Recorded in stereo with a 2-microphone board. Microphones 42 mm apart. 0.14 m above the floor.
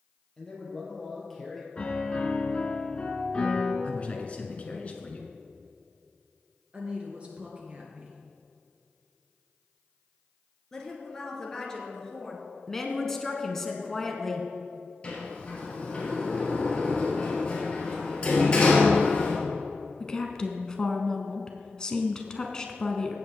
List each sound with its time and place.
0.4 s a man speaking: 15° left (ahead or behind), 3.5 m; by 1.7 s centre (ahead or behind), 2.5 m
1.8 s a piano: 25° left (ahead or behind), 1.4 m
3.8 s a man speaking: 30° left (ahead or behind), 1.4 m
6.7 s a woman speaking: 30° right (ahead or behind), 2.5 m
10.7 s a woman speaking: 15° left (ahead or behind), 2 m
12.7 s a woman speaking: 10° left (ahead or behind), 1.2 m
15.0 s a sliding door: 25° left (ahead or behind), 3 m
20.0 s a woman speaking: 20° left (ahead or behind), 1.1 m